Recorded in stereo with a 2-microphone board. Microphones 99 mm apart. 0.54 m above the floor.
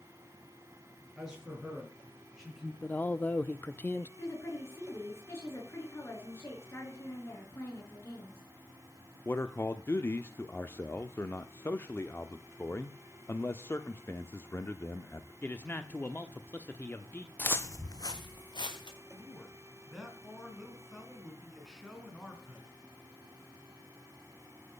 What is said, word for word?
As for her, she can... But although he pretends... Through the pretty Susies, fishes of pretty colors and shapes darted here and there, playing at the games. What are called duties to ourselves are not socially obligatory unless circumstances render them at... It is not to a multiplicity of these... That poor little fellow would be a show in our country.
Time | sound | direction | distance
1.2 | a man speaking | 5° right (ahead or behind) | 7 m
2.8 | a man speaking | 20° left (ahead or behind) | 0.7 m
4.2 | a woman speaking | 25° left (ahead or behind) | 6.5 m
9.2 | a man speaking | 25° left (ahead or behind) | 0.9 m
15.4 | a man speaking | 20° left (ahead or behind) | 1.0 m
17.4 | footsteps | 15° left (ahead or behind) | 0.8 m
19.1 | a man speaking | 5° left (ahead or behind) | 5 m